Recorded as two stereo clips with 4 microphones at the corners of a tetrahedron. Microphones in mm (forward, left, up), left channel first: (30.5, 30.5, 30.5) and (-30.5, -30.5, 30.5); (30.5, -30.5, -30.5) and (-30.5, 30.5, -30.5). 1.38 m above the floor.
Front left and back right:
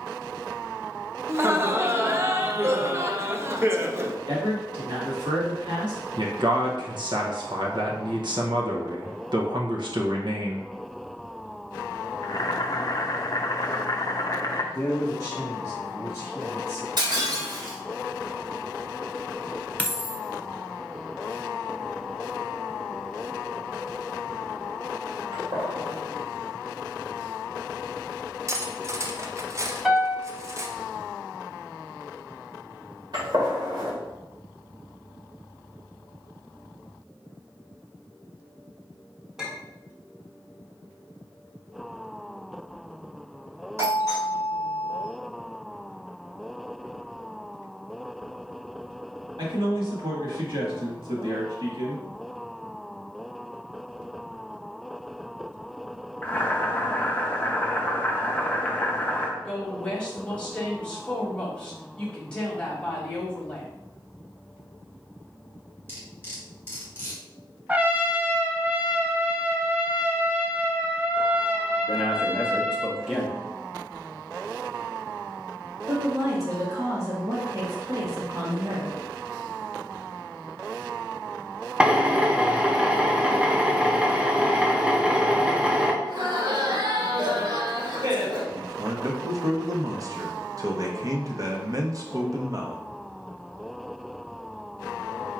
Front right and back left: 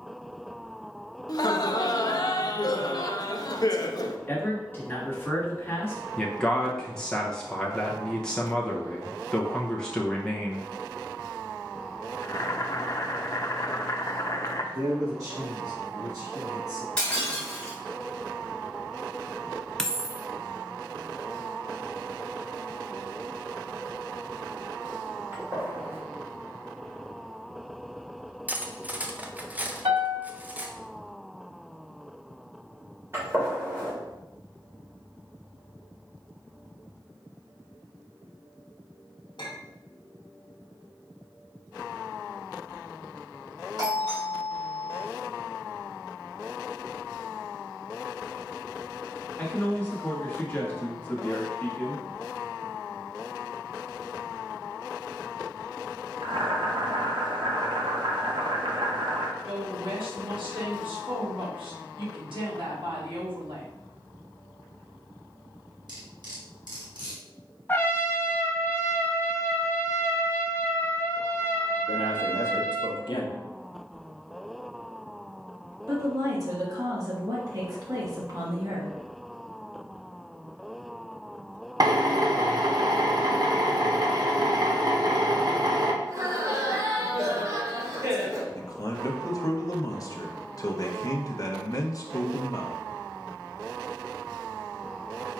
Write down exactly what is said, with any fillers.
Edward did not refer to the past. Yet God can satisfy that need some other way, though hunger still remain. There were the chambers in which he had sat. I can only support your suggestion, said the Archdeacon. Go west, the Mustang was foremost. You can tell that by the overlap. Then after an effort, spoke again. But the lights are the cause of what takes place upon the earth. Climbed up the throat of the monster till they came to that immense open mouth.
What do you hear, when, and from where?
1.3 s laughter: 75° right, 0.6 m
4.3 s a man speaking: 110° right, 1.8 m
6.2 s a man speaking: 125° right, 0.7 m
12.2 s boiling: 5° left, 0.5 m
14.7 s a man speaking: 90° left, 1.2 m
17.0 s breaking glass: 125° right, 2 m
19.8 s a dropped coin: 25° left, 0.6 m
25.3 s a gunshot: 160° right, 1.1 m
28.5 s cutlery clinking: 160° right, 0.5 m
29.9 s a piano: 140° left, 1.3 m
33.1 s a gunshot: 165° right, 2 m
39.4 s a clink: 50° right, 1.2 m
43.8 s a doorbell: 170° left, 2.5 m
49.4 s a man speaking: 115° right, 2.0 m
56.2 s boiling: 115° left, 0.8 m
59.4 s a woman speaking: 125° left, 2 m
65.9 s cutlery clinking: 105° left, 1.6 m
67.7 s a trumpet: 80° right, 0.7 m
71.9 s a man speaking: 55° right, 0.7 m
75.9 s a woman speaking: straight behind, 1.4 m
81.8 s a drill: 150° left, 0.6 m
86.0 s laughter: 175° right, 1.1 m
88.5 s a man speaking: 90° right, 0.8 m